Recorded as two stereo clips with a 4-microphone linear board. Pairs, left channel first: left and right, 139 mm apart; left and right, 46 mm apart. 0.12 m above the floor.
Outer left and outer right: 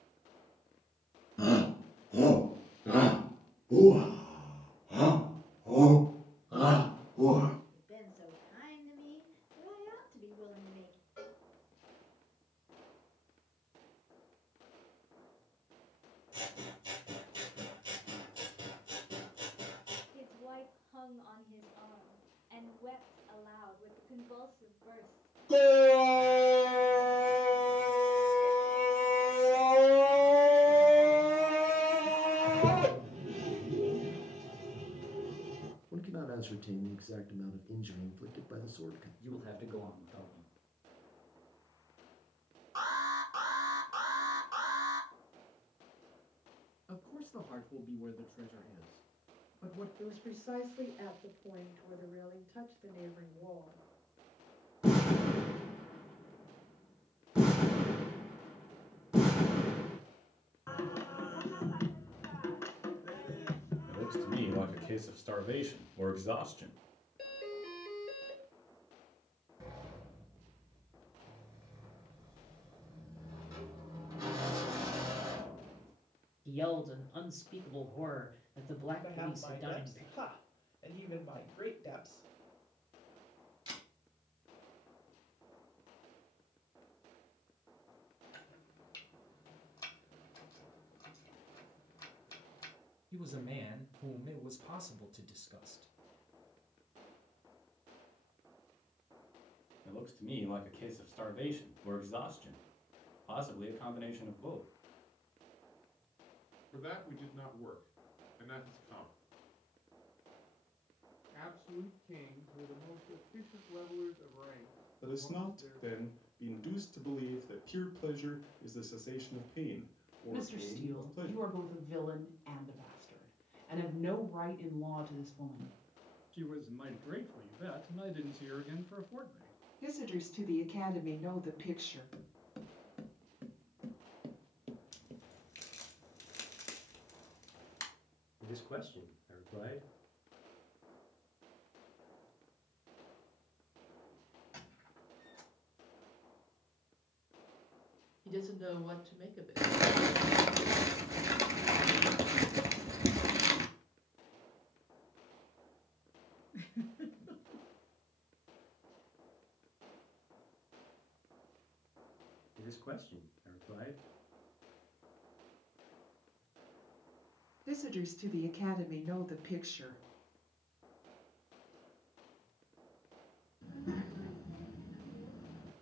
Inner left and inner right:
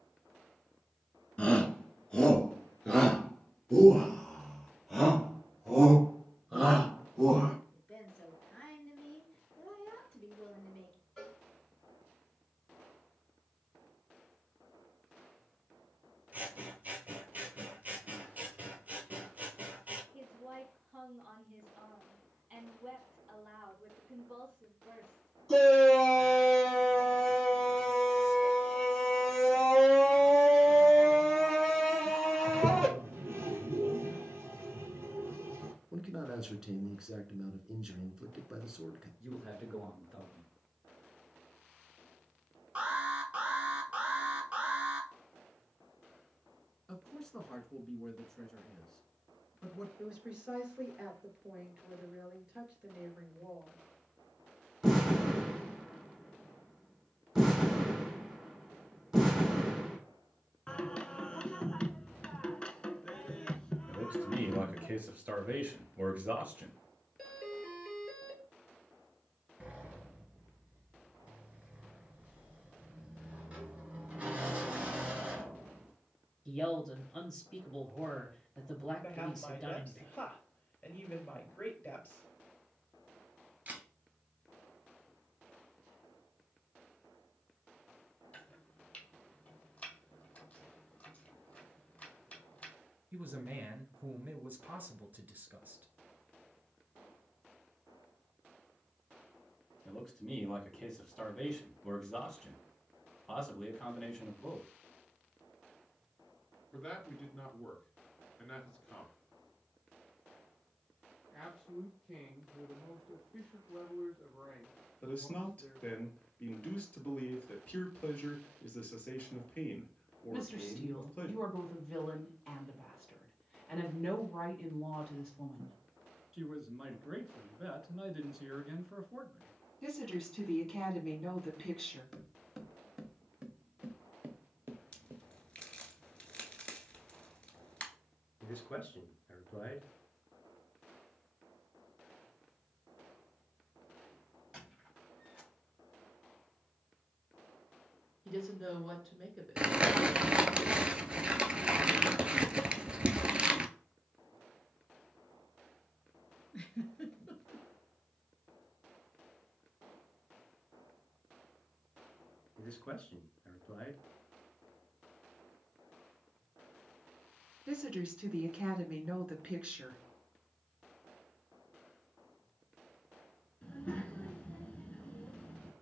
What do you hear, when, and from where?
1.4 s a shout: 25° left (ahead or behind), 1.3 m; by 7.5 s 5° right (ahead or behind), 4 m
7.7 s a woman speaking: 15° left (ahead or behind), 2.5 m
11.2 s a cowbell: 5° left (ahead or behind), 3 m
16.3 s scissors: 35° right (ahead or behind), 0.9 m
20.1 s a woman speaking: 20° right (ahead or behind), 3.5 m
25.5 s a shout: 10° left (ahead or behind), 3 m
32.5 s a toilet flushing: 60° right (ahead or behind), 0.7 m
35.9 s a man speaking: 15° right (ahead or behind), 1.1 m
39.2 s a man speaking: 15° right (ahead or behind), 2.0 m
42.8 s an alarm: 25° right (ahead or behind), 1.1 m
46.9 s a man speaking: 10° left (ahead or behind), 1.1 m
50.0 s a woman speaking: 15° right (ahead or behind), 2 m
54.8 s an explosion: 5° right (ahead or behind), 3.5 m
60.7 s singing: 20° left (ahead or behind), 0.5 m
63.9 s a man speaking: 30° right (ahead or behind), 1.6 m
67.2 s a doorbell: centre (ahead or behind), 2.5 m
69.6 s a sliding door: 25° right (ahead or behind), 2 m
76.5 s a man speaking: centre (ahead or behind), 3 m
79.0 s a woman speaking: 30° left (ahead or behind), 2.5 m
83.7 s a camera shutter: 30° right (ahead or behind), 1.8 m
88.3 s chopping: 25° left (ahead or behind), 1.5 m
93.1 s a man speaking: 35° right (ahead or behind), 1.3 m
99.8 s a man speaking: 5° left (ahead or behind), 3 m
106.7 s a man speaking: 5° left (ahead or behind), 1.9 m
111.3 s a man speaking: 10° right (ahead or behind), 3.5 m
115.0 s a man speaking: 30° left (ahead or behind), 1.9 m
120.3 s a woman speaking: 5° left (ahead or behind), 1.9 m
126.3 s a man speaking: 5° right (ahead or behind), 1.2 m
129.8 s a woman speaking: 5° left (ahead or behind), 3 m
132.1 s footsteps: 5° left (ahead or behind), 1.7 m; by 135.2 s 70° right (ahead or behind), 0.8 m
134.9 s a crack: 25° left (ahead or behind), 1.1 m
138.4 s a man speaking: 35° left (ahead or behind), 1.4 m
144.5 s a squeak: 20° right (ahead or behind), 3.5 m
148.2 s a woman speaking: centre (ahead or behind), 1.8 m
149.6 s crumpling: 25° right (ahead or behind), 0.5 m
156.5 s a giggle: 20° left (ahead or behind), 0.9 m
162.6 s a man speaking: 25° left (ahead or behind), 1.2 m
167.7 s a woman speaking: 25° right (ahead or behind), 1.2 m
173.6 s a child speaking: 30° left (ahead or behind), 1.1 m